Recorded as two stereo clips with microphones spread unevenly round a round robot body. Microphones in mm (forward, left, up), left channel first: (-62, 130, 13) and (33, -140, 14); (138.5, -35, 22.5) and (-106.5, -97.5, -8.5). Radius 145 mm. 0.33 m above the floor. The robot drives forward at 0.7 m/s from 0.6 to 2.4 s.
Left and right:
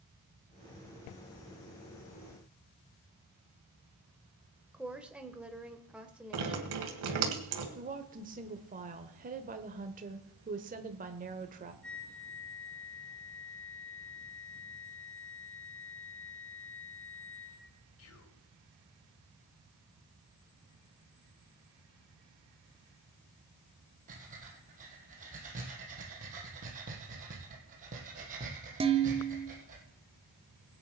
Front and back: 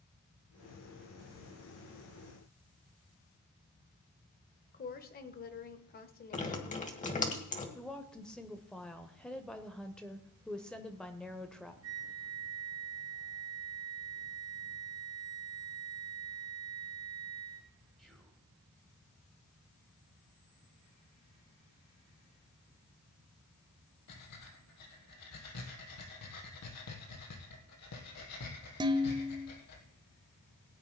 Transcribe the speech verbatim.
Coarse and glittering ostinato. We walked in single file, headed by the hunter who ascended by narrow track.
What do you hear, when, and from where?
4.7 s a woman speaking: 10° left, 1.2 m
6.3 s dripping: 45° right, 2 m
7.8 s a woman speaking: 85° right, 1.1 m
11.8 s a flute: 165° right, 2.5 m
18.0 s whispering: 110° left, 1.5 m
24.1 s breathing: 5° right, 3 m
28.8 s dishes clattering: 125° right, 0.9 m